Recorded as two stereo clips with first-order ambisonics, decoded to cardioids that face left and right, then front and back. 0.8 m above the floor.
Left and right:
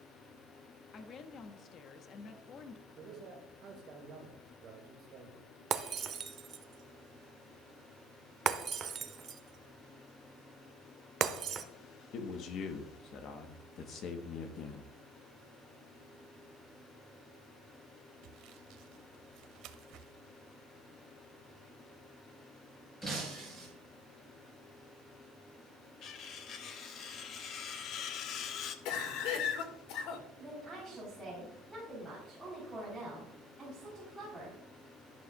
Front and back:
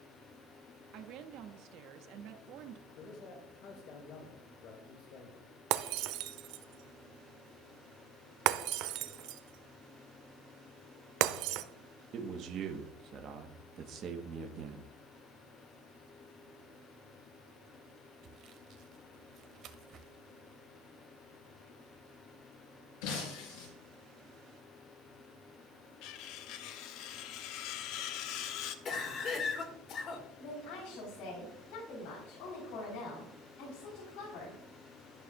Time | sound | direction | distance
0.9 | a woman speaking | 150° left | 1.1 m
2.9 | a man speaking | 35° right | 4 m
5.7 | breaking glass | 150° right | 0.7 m
12.1 | a man speaking | 130° left | 1.1 m
18.2 | sawing | 125° right | 1.0 m
23.0 | breaking glass | 5° left | 4 m
26.0 | cutlery clinking | 35° left | 0.8 m
28.9 | a cough | 60° left | 2 m
30.4 | a woman speaking | 5° right | 4 m